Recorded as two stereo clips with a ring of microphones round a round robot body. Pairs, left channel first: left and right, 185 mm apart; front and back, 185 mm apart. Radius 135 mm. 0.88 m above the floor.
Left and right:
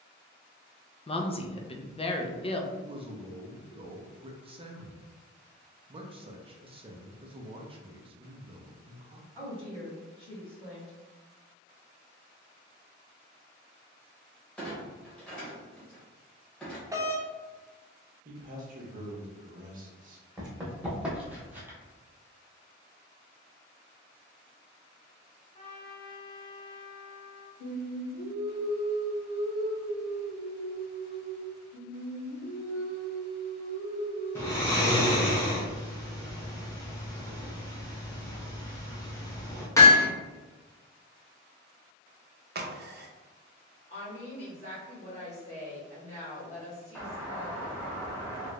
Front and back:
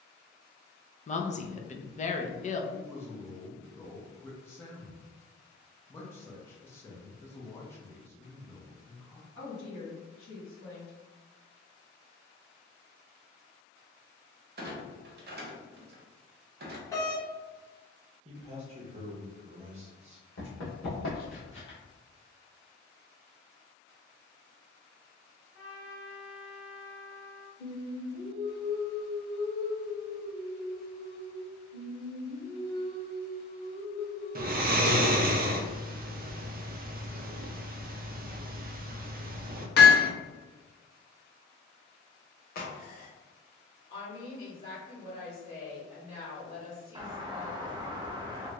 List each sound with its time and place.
1.1 s a woman speaking: 40° left, 0.6 m
2.7 s a man speaking: 65° right, 0.7 m
9.3 s a woman speaking: 5° left, 2.0 m
14.6 s a clunk: 175° left, 0.8 m
16.9 s a doorbell: 45° right, 0.7 m
18.2 s a man speaking: 130° right, 0.7 m
20.4 s running footsteps: 5° right, 1.9 m; by 21.8 s 35° right, 0.9 m
25.5 s a trumpet: 25° left, 1.5 m
27.6 s singing: 65° left, 1.1 m
34.4 s snoring: 165° left, 0.5 m
39.8 s hammering: 15° left, 1.0 m
42.5 s a crack: 55° right, 0.7 m
43.9 s a woman speaking: 35° left, 1.8 m
47.0 s a doorbell: 155° left, 0.7 m